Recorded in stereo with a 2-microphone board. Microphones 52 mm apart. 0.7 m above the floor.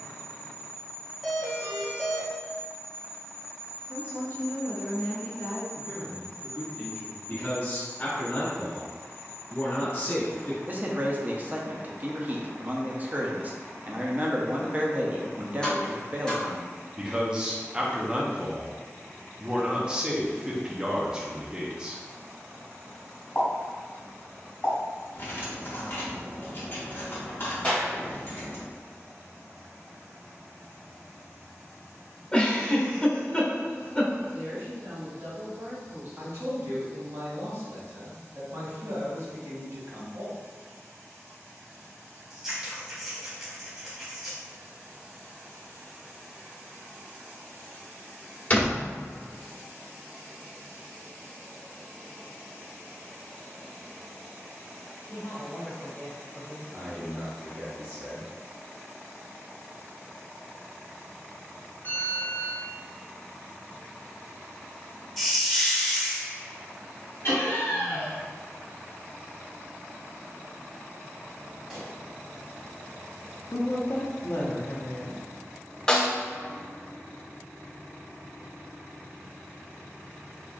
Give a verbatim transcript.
I just want to know whether I'm happy, Pat. Hmm, a good teacher. Because after nightfall, you are not safe. This had raised the excitement to fever heat among the excursionists, and I remembered one fair lady who endeavored to prevail upon me. Because after nightfall, you are not safe fifty yards from the gates. There she found a double guard post. I told you in my last letter that my fleur was beginning to come off. He had a wonderful gift for cooking. I do not forget, he said. Who wrote that letter, Henriette?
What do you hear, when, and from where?
1.2 s a doorbell: 5° left (ahead or behind), 1.2 m
3.9 s a woman speaking: 55° left (ahead or behind), 1.8 m
5.8 s a man speaking: centre (ahead or behind), 0.9 m
7.3 s a man speaking: 40° left (ahead or behind), 1.3 m
10.7 s a man speaking: 35° right (ahead or behind), 0.6 m
15.6 s tapping: 15° left (ahead or behind), 1.3 m
17.0 s a man speaking: 15° right (ahead or behind), 0.7 m
23.4 s a pop: 40° left (ahead or behind), 1.8 m
25.1 s cutlery clinking: 45° left (ahead or behind), 1.1 m
27.6 s a clap: 25° left (ahead or behind), 1.3 m
32.3 s a giggle: 20° left (ahead or behind), 1.0 m
34.3 s a woman speaking: 55° right (ahead or behind), 1.4 m
36.2 s a man speaking: 65° right (ahead or behind), 1.8 m
42.3 s scissors: 10° right (ahead or behind), 1.4 m
48.5 s a door slam: 30° left (ahead or behind), 0.9 m
55.1 s a man speaking: 45° left (ahead or behind), 1.5 m
56.7 s a man speaking: 35° left (ahead or behind), 1.3 m
61.9 s a bell: 40° left (ahead or behind), 1.0 m
65.2 s a hiss: 5° left (ahead or behind), 0.8 m
67.2 s laughter: 55° left (ahead or behind), 1.7 m
71.7 s a pop: 5° right (ahead or behind), 1.6 m
73.5 s a woman speaking: 50° left (ahead or behind), 0.8 m
75.9 s a snare drum: 15° left (ahead or behind), 0.7 m